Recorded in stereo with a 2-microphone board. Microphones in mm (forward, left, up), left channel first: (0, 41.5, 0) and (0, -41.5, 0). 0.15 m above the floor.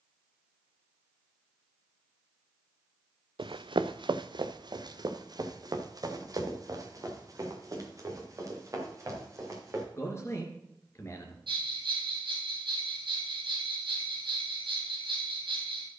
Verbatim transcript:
Go to sleep. Command them.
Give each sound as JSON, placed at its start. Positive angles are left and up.
{"t": 3.4, "sound": "running footsteps", "side_deg": -75, "distance_m": 0.6}
{"t": 9.9, "sound": "a man speaking", "side_deg": 35, "distance_m": 3.0}
{"t": 11.5, "sound": "a bell", "side_deg": -80, "distance_m": 4.5}